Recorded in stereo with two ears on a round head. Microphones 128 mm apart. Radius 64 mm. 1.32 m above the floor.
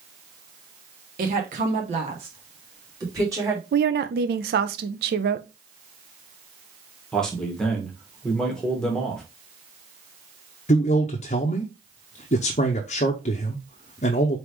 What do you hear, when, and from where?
1.2 s a woman speaking: 65° right (ahead or behind), 1.6 m; by 3.6 s 20° right (ahead or behind), 2.5 m
3.7 s a woman speaking: 75° right (ahead or behind), 0.6 m
7.1 s a man speaking: 5° left (ahead or behind), 1.5 m
10.7 s a man speaking: 50° left (ahead or behind), 0.7 m